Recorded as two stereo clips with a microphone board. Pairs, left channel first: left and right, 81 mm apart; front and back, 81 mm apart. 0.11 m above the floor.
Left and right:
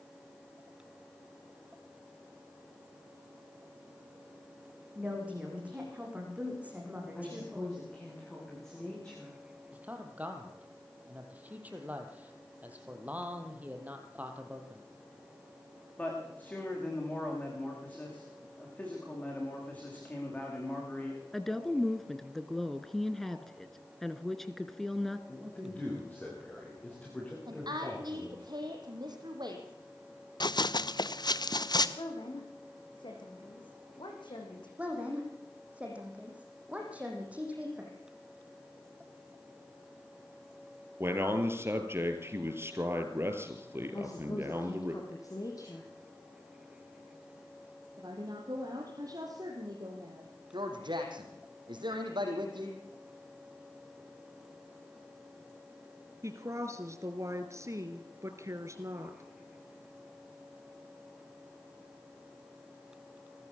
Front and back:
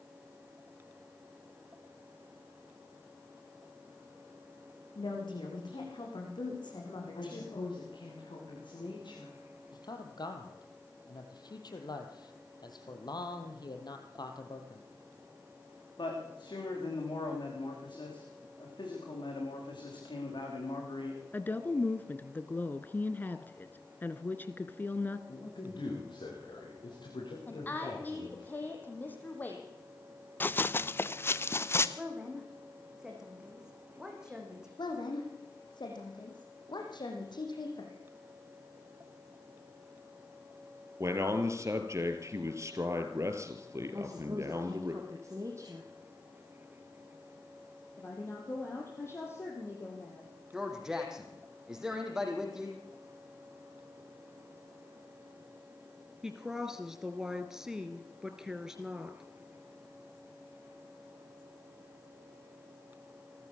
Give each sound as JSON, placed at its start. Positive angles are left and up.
{"t": 5.0, "sound": "a woman speaking", "azimuth_deg": -20, "distance_m": 8.5}
{"t": 7.2, "sound": "a woman speaking", "azimuth_deg": 5, "distance_m": 9.0}
{"t": 9.7, "sound": "a man speaking", "azimuth_deg": -20, "distance_m": 3.5}
{"t": 16.0, "sound": "a man speaking", "azimuth_deg": 20, "distance_m": 10.0}
{"t": 21.3, "sound": "a woman speaking", "azimuth_deg": 10, "distance_m": 1.2}
{"t": 25.3, "sound": "a man speaking", "azimuth_deg": 10, "distance_m": 9.5}
{"t": 27.5, "sound": "a woman speaking", "azimuth_deg": -65, "distance_m": 4.5}
{"t": 30.4, "sound": "running footsteps", "azimuth_deg": 65, "distance_m": 0.7}
{"t": 32.0, "sound": "a woman speaking", "azimuth_deg": 100, "distance_m": 6.5}
{"t": 34.8, "sound": "a woman speaking", "azimuth_deg": -20, "distance_m": 5.0}
{"t": 41.0, "sound": "a man speaking", "azimuth_deg": -140, "distance_m": 2.5}
{"t": 43.9, "sound": "a woman speaking", "azimuth_deg": 130, "distance_m": 3.5}
{"t": 48.0, "sound": "a woman speaking", "azimuth_deg": -55, "distance_m": 4.0}
{"t": 50.5, "sound": "a man speaking", "azimuth_deg": -95, "distance_m": 4.5}
{"t": 56.2, "sound": "a woman speaking", "azimuth_deg": -100, "distance_m": 1.6}